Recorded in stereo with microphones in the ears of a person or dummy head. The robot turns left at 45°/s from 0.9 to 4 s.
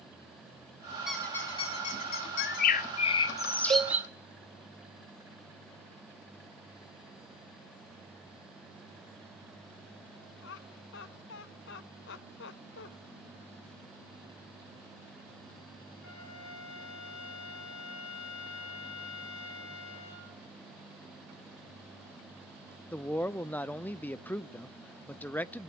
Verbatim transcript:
The war will not only be approved of, but directed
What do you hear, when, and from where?
1.1 s a squeak: centre (ahead or behind), 3 m; by 2.7 s 70° left (ahead or behind), 3 m
2.4 s a bird: 65° left, 1.3 m; by 4.1 s 10° right, 1.3 m
3.7 s a cowbell: 15° right (ahead or behind), 0.7 m; by 4.0 s 5° right (ahead or behind), 0.7 m
10.4 s laughter: 65° left (ahead or behind), 1.7 m
16.0 s a flute: 65° left (ahead or behind), 6.5 m
22.9 s a man speaking: 10° left (ahead or behind), 0.6 m